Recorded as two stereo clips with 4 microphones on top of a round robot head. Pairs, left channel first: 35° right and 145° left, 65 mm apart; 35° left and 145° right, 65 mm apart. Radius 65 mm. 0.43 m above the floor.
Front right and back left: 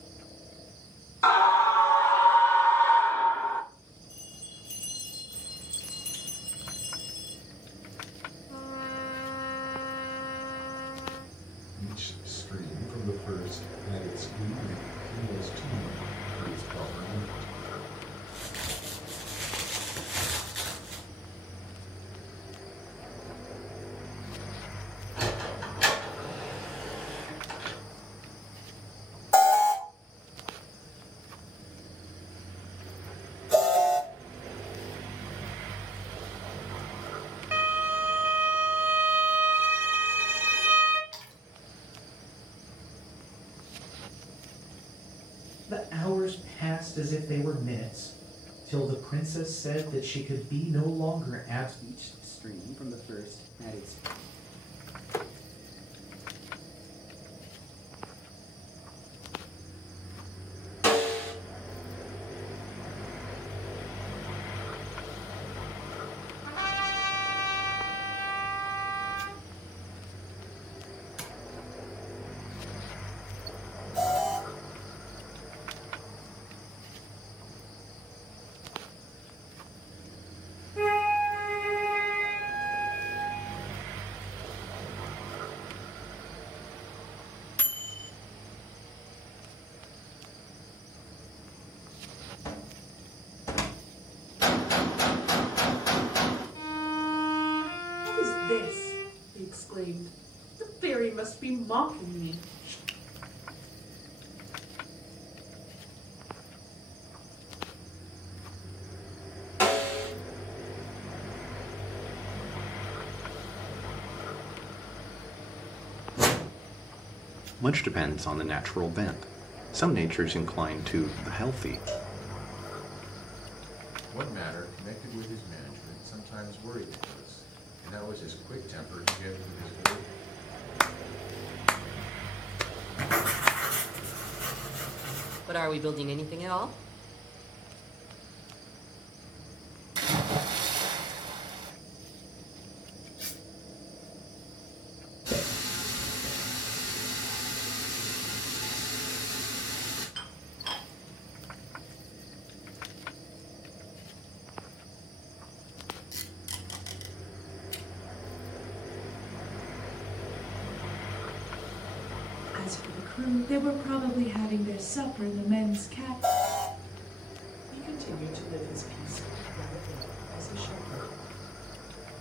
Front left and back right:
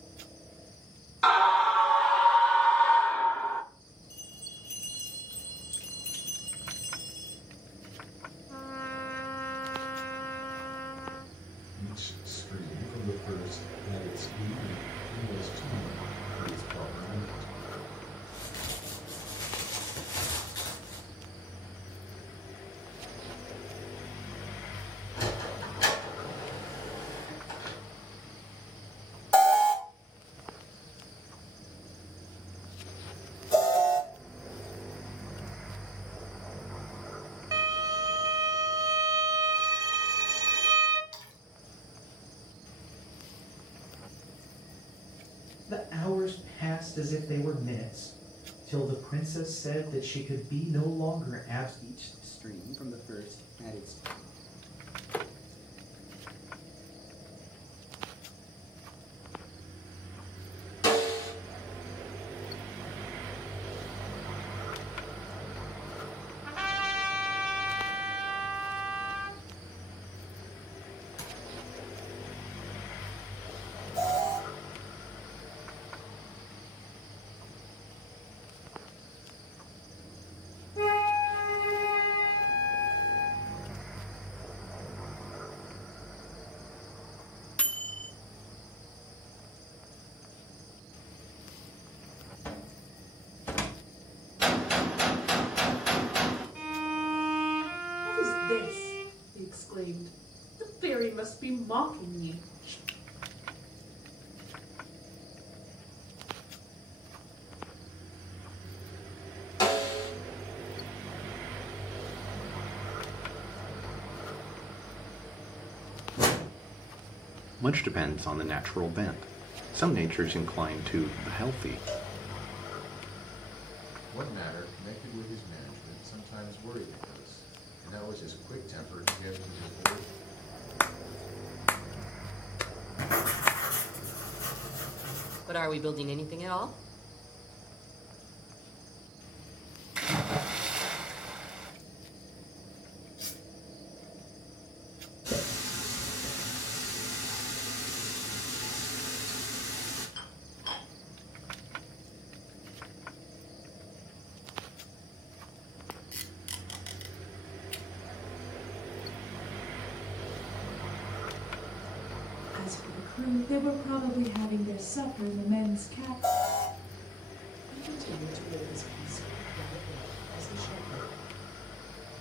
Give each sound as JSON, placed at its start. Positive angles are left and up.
{"t": 1.2, "sound": "a scream", "azimuth_deg": -50, "distance_m": 1.9}
{"t": 4.1, "sound": "a bell", "azimuth_deg": -5, "distance_m": 1.9}
{"t": 8.5, "sound": "a trumpet", "azimuth_deg": -30, "distance_m": 0.9}
{"t": 11.8, "sound": "a man speaking", "azimuth_deg": 35, "distance_m": 5.5}
{"t": 18.3, "sound": "a crack", "azimuth_deg": 50, "distance_m": 6.0}
{"t": 25.2, "sound": "a sliding door", "azimuth_deg": 45, "distance_m": 3.0}
{"t": 29.3, "sound": "an alarm", "azimuth_deg": -20, "distance_m": 2.5}
{"t": 33.5, "sound": "an alarm", "azimuth_deg": 50, "distance_m": 6.0}
{"t": 37.5, "sound": "a violin", "azimuth_deg": -155, "distance_m": 1.1}
{"t": 41.1, "sound": "a splash", "azimuth_deg": 40, "distance_m": 4.0}
{"t": 45.7, "sound": "a man speaking", "azimuth_deg": 15, "distance_m": 3.0}
{"t": 51.8, "sound": "a man speaking", "azimuth_deg": -10, "distance_m": 1.4}
{"t": 54.0, "sound": "a microwave", "azimuth_deg": -20, "distance_m": 0.8}
{"t": 60.8, "sound": "a snare drum", "azimuth_deg": 20, "distance_m": 5.5}
{"t": 66.5, "sound": "a trumpet", "azimuth_deg": -60, "distance_m": 3.0}
{"t": 71.2, "sound": "tapping", "azimuth_deg": 60, "distance_m": 2.5}
{"t": 74.0, "sound": "an alarm", "azimuth_deg": 50, "distance_m": 6.5}
{"t": 80.8, "sound": "a flute", "azimuth_deg": 30, "distance_m": 2.5}
{"t": 87.6, "sound": "a microwave", "azimuth_deg": -20, "distance_m": 0.7}
{"t": 92.5, "sound": "a cupboard door", "azimuth_deg": -15, "distance_m": 1.6}
{"t": 94.4, "sound": "a gunshot", "azimuth_deg": -50, "distance_m": 3.5}
{"t": 96.5, "sound": "a violin", "azimuth_deg": -60, "distance_m": 2.5}
{"t": 98.0, "sound": "a woman speaking", "azimuth_deg": 15, "distance_m": 5.0}
{"t": 102.9, "sound": "a finger snap", "azimuth_deg": 45, "distance_m": 0.9}
{"t": 109.6, "sound": "a snare drum", "azimuth_deg": 25, "distance_m": 4.0}
{"t": 116.2, "sound": "a whoosh", "azimuth_deg": 55, "distance_m": 5.5}
{"t": 117.6, "sound": "a man speaking", "azimuth_deg": -130, "distance_m": 0.8}
{"t": 121.9, "sound": "a cowbell", "azimuth_deg": -5, "distance_m": 1.6}
{"t": 124.1, "sound": "a man speaking", "azimuth_deg": 25, "distance_m": 3.5}
{"t": 129.1, "sound": "a clap", "azimuth_deg": 30, "distance_m": 0.5}
{"t": 133.0, "sound": "writing", "azimuth_deg": 45, "distance_m": 7.0}
{"t": 135.5, "sound": "a man speaking", "azimuth_deg": 75, "distance_m": 1.1}
{"t": 139.9, "sound": "a splash", "azimuth_deg": 140, "distance_m": 0.5}
{"t": 143.2, "sound": "cutlery clinking", "azimuth_deg": 30, "distance_m": 4.5}
{"t": 145.3, "sound": "a running tap", "azimuth_deg": -10, "distance_m": 3.5}
{"t": 150.2, "sound": "dishes clattering", "azimuth_deg": 55, "distance_m": 4.0}
{"t": 155.9, "sound": "tape being pulled", "azimuth_deg": -25, "distance_m": 1.2}
{"t": 162.5, "sound": "a woman speaking", "azimuth_deg": 45, "distance_m": 7.0}
{"t": 166.2, "sound": "an alarm", "azimuth_deg": 40, "distance_m": 3.5}
{"t": 167.7, "sound": "a woman speaking", "azimuth_deg": 30, "distance_m": 7.0}